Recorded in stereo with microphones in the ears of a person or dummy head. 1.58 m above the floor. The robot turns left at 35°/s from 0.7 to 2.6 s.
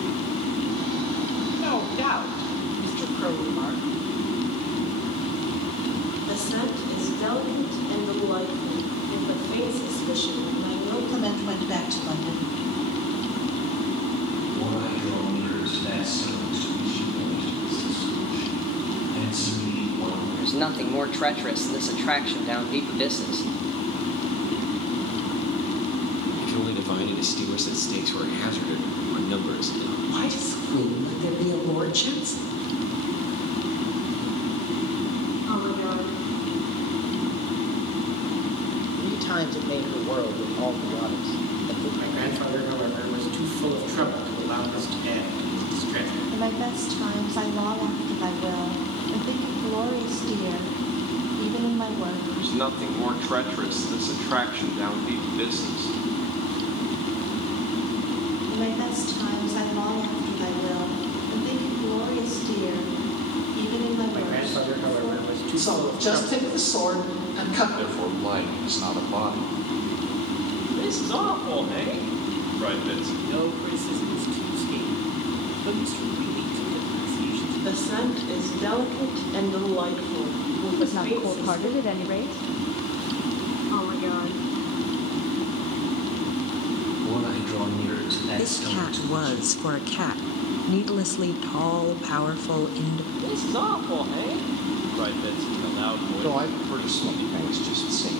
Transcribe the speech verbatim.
No doubt, Mister Crow remarked. The scent is delicate and delightful, with the faint suspicion of my milk. Clement went back to London. What I hear on ears, that's supposed to be supposed is the solution. Answer me one. There's nothing more treacherous than this attraction down deep abysses. You can only divine it as steamers and stakes were hazarded or numbers. Why does Queen let there be a Lord Chance? Oh my God. Three times it made her world with all the waters. My grandfather, however, was too full of trouble to allow us to add to his treasure. In my best times, I long after thy will, and think of glorious dear, even in my work. There's nothing more treacherous than this attraction down deep abysses. In my best times, I long after thy will, and think of glorious dear, even in my work. My grandfather, however, was too so full of just trouble. Take the sword and cut. Therefore, light is not a body. This is awful, eh? Right, Vincent. No criticism is too scathing. But Mister really took the pronunciations. The scent is delicate and delightful. It was not cold-hearted at any rate. Oh my God. What I draw nearer to that this cat was, for a cat, needlessly tall, powerful, and... This is awful, eh? Right, Vincent. A loud voice. No, I prefer to smoke. I was just saying.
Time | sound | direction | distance
1.5 | a woman speaking | 50° left | 1.6 m
6.3 | a woman speaking | 80° left | 3 m
11.1 | a woman speaking | 15° left (ahead or behind) | 4.5 m
14.5 | a man speaking | 25° left (ahead or behind) | 8 m
20.3 | a man speaking | 5° left (ahead or behind) | 1.3 m
26.4 | a man speaking | 60° left (ahead or behind) | 1.1 m
30.1 | a woman speaking | 80° left | 3.5 m
35.5 | a woman speaking | 80° left | 2.5 m
39.0 | a man speaking | 20° left (ahead or behind) | 1.2 m
42.0 | a man speaking | 75° right (ahead or behind) | 3 m
46.3 | a woman speaking | 20° right (ahead or behind) | 1.9 m
52.3 | a man speaking | 5° right (ahead or behind) | 1.0 m
58.5 | a woman speaking | 80° left | 5.5 m
64.1 | a man speaking | 70° right (ahead or behind) | 1.2 m
65.6 | a woman speaking | 35° left (ahead or behind) | 4.5 m
67.8 | a man speaking | 25° right (ahead or behind) | 2.5 m
70.8 | a man speaking | 10° right (ahead or behind) | 3 m
73.2 | a man speaking | 35° right (ahead or behind) | 1.1 m
77.6 | a woman speaking | 10° left (ahead or behind) | 2.5 m
80.7 | a woman speaking | 50° left (ahead or behind) | 0.6 m
83.7 | a woman speaking | 45° left (ahead or behind) | 0.6 m
87.0 | a man speaking | 30° left (ahead or behind) | 4 m
88.4 | a woman speaking | 80° left | 0.6 m
93.2 | a man speaking | 20° right (ahead or behind) | 1.2 m
96.2 | a man speaking | 20° right (ahead or behind) | 0.9 m